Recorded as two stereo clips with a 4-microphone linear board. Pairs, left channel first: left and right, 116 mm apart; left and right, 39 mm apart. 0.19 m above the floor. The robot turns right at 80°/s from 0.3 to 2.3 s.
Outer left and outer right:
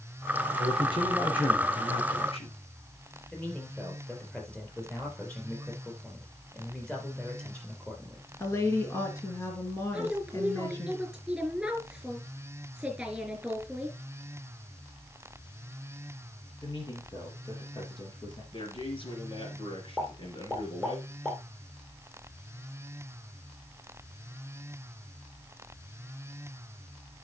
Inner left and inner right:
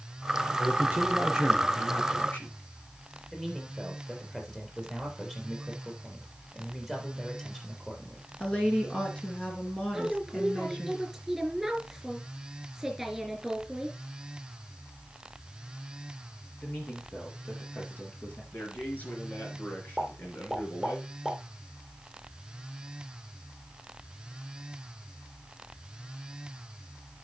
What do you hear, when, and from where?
0.5 s a man speaking: 80° right, 4 m; by 2.6 s 60° left, 4 m
3.3 s a man speaking: 10° left (ahead or behind), 4 m
8.4 s a woman speaking: 25° left (ahead or behind), 2 m
9.9 s a woman speaking: 5° right (ahead or behind), 4 m
16.6 s a man speaking: 40° left (ahead or behind), 5 m
18.5 s a man speaking: 50° left (ahead or behind), 3.5 m
20.0 s a pop: 15° left (ahead or behind), 4 m